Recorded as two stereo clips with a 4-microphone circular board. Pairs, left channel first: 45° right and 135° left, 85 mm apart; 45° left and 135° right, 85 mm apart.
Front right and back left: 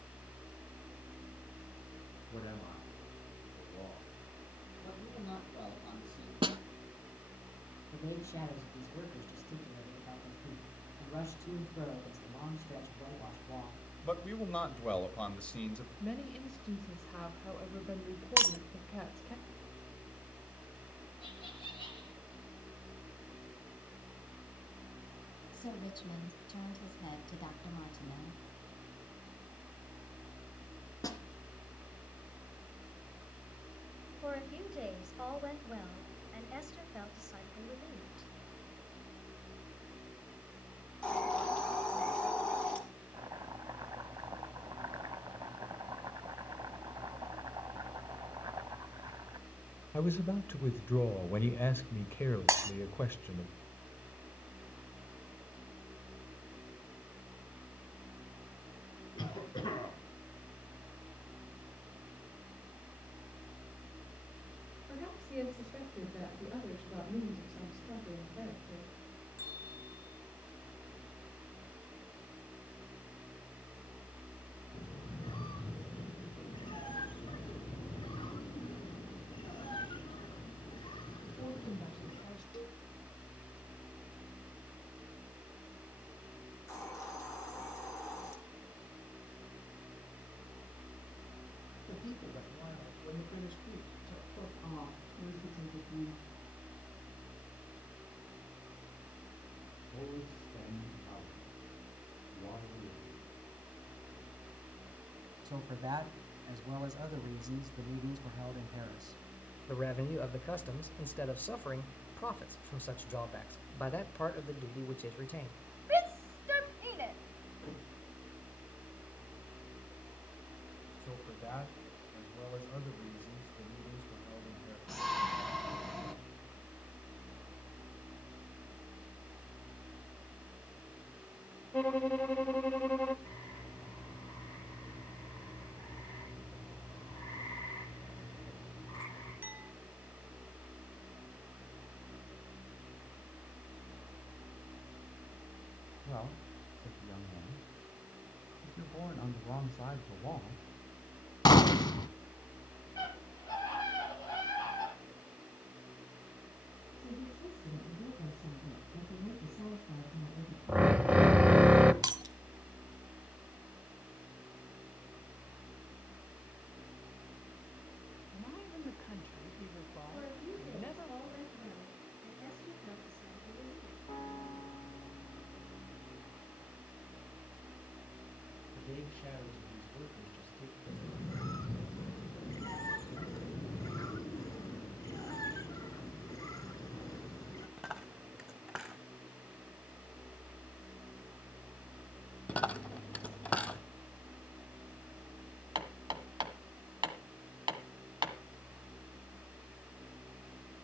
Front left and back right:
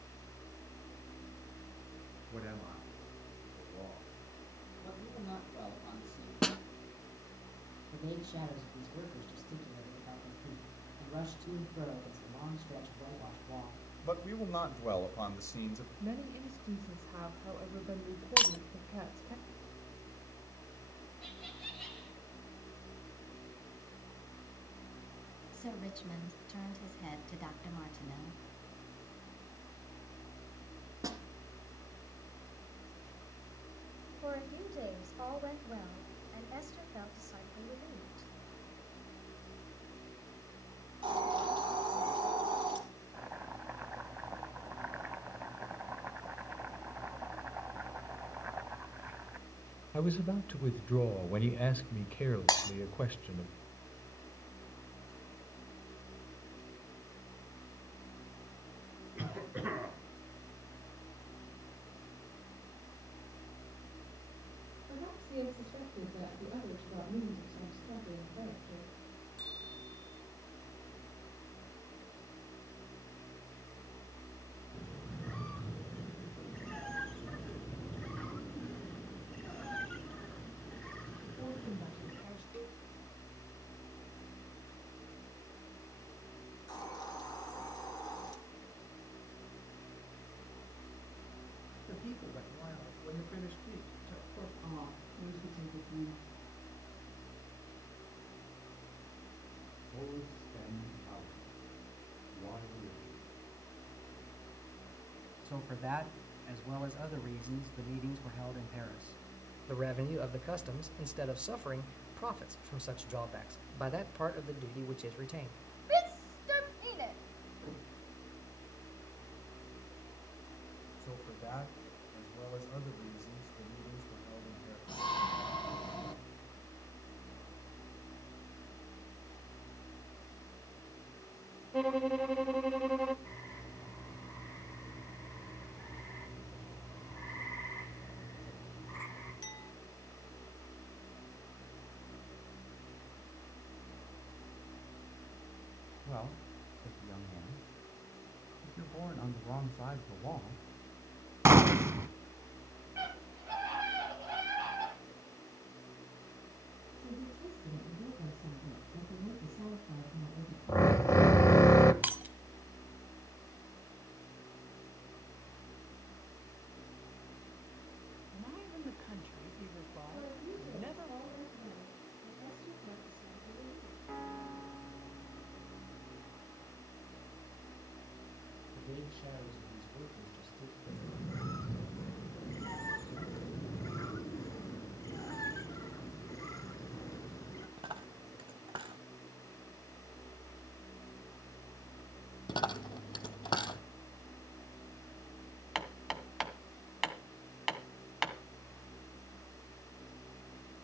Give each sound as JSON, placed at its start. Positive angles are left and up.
{"t": 2.3, "sound": "a man speaking", "azimuth_deg": -70, "distance_m": 5.0}
{"t": 4.8, "sound": "a man speaking", "azimuth_deg": -15, "distance_m": 9.5}
{"t": 6.4, "sound": "a snare drum", "azimuth_deg": 130, "distance_m": 1.1}
{"t": 7.9, "sound": "a man speaking", "azimuth_deg": -100, "distance_m": 7.5}
{"t": 14.0, "sound": "a man speaking", "azimuth_deg": 25, "distance_m": 1.5}
{"t": 16.0, "sound": "a woman speaking", "azimuth_deg": -125, "distance_m": 1.3}
{"t": 18.4, "sound": "breaking glass", "azimuth_deg": 100, "distance_m": 0.6}
{"t": 21.2, "sound": "laughter", "azimuth_deg": -40, "distance_m": 6.0}
{"t": 25.5, "sound": "a woman speaking", "azimuth_deg": -35, "distance_m": 2.5}
{"t": 31.0, "sound": "a snare drum", "azimuth_deg": -90, "distance_m": 2.5}
{"t": 34.2, "sound": "a woman speaking", "azimuth_deg": -145, "distance_m": 2.0}
{"t": 41.0, "sound": "a hiss", "azimuth_deg": -125, "distance_m": 6.0}
{"t": 43.1, "sound": "chopping", "azimuth_deg": 160, "distance_m": 1.0}
{"t": 49.9, "sound": "a man speaking", "azimuth_deg": -10, "distance_m": 1.0}
{"t": 52.5, "sound": "breaking glass", "azimuth_deg": 80, "distance_m": 1.0}
{"t": 59.1, "sound": "a cough", "azimuth_deg": -70, "distance_m": 5.0}
{"t": 64.9, "sound": "a woman speaking", "azimuth_deg": -135, "distance_m": 6.0}
{"t": 69.4, "sound": "a bell", "azimuth_deg": -95, "distance_m": 3.5}
{"t": 74.7, "sound": "a squeak", "azimuth_deg": -35, "distance_m": 1.4}
{"t": 81.2, "sound": "a woman speaking", "azimuth_deg": -65, "distance_m": 9.5}
{"t": 82.5, "sound": "a cowbell", "azimuth_deg": -70, "distance_m": 1.7}
{"t": 86.7, "sound": "a hiss", "azimuth_deg": 5, "distance_m": 4.0}
{"t": 91.9, "sound": "a woman speaking", "azimuth_deg": -25, "distance_m": 5.0}
{"t": 94.6, "sound": "a woman speaking", "azimuth_deg": -105, "distance_m": 4.0}
{"t": 99.9, "sound": "a man speaking", "azimuth_deg": -30, "distance_m": 7.5}
{"t": 105.5, "sound": "a man speaking", "azimuth_deg": 150, "distance_m": 1.8}
{"t": 109.7, "sound": "a man speaking", "azimuth_deg": -80, "distance_m": 1.1}
{"t": 115.9, "sound": "a shout", "azimuth_deg": -170, "distance_m": 1.6}
{"t": 117.6, "sound": "a thud", "azimuth_deg": -100, "distance_m": 8.5}
{"t": 121.0, "sound": "a man speaking", "azimuth_deg": 10, "distance_m": 1.7}
{"t": 124.9, "sound": "a shout", "azimuth_deg": 40, "distance_m": 3.0}
{"t": 131.7, "sound": "a violin", "azimuth_deg": -65, "distance_m": 0.5}
{"t": 133.2, "sound": "a bird", "azimuth_deg": -15, "distance_m": 9.0}
{"t": 139.4, "sound": "a clink", "azimuth_deg": 70, "distance_m": 1.6}
{"t": 146.1, "sound": "a man speaking", "azimuth_deg": -15, "distance_m": 1.5}
{"t": 151.4, "sound": "a gunshot", "azimuth_deg": -80, "distance_m": 0.7}
{"t": 153.0, "sound": "a scream", "azimuth_deg": -75, "distance_m": 7.5}
{"t": 157.0, "sound": "a woman speaking", "azimuth_deg": -80, "distance_m": 3.0}
{"t": 160.7, "sound": "a drill", "azimuth_deg": 70, "distance_m": 0.8}
{"t": 162.0, "sound": "breaking glass", "azimuth_deg": 160, "distance_m": 1.0}
{"t": 168.3, "sound": "a woman speaking", "azimuth_deg": -90, "distance_m": 1.0}
{"t": 170.1, "sound": "a woman speaking", "azimuth_deg": -125, "distance_m": 5.5}
{"t": 174.1, "sound": "a piano", "azimuth_deg": -40, "distance_m": 6.0}
{"t": 178.8, "sound": "a man speaking", "azimuth_deg": -120, "distance_m": 6.0}
{"t": 180.9, "sound": "a squeak", "azimuth_deg": 0, "distance_m": 1.2}
{"t": 187.8, "sound": "a dropped coin", "azimuth_deg": -145, "distance_m": 1.1}
{"t": 192.5, "sound": "a dropped coin", "azimuth_deg": 25, "distance_m": 0.8}
{"t": 195.8, "sound": "hammering", "azimuth_deg": 135, "distance_m": 2.0}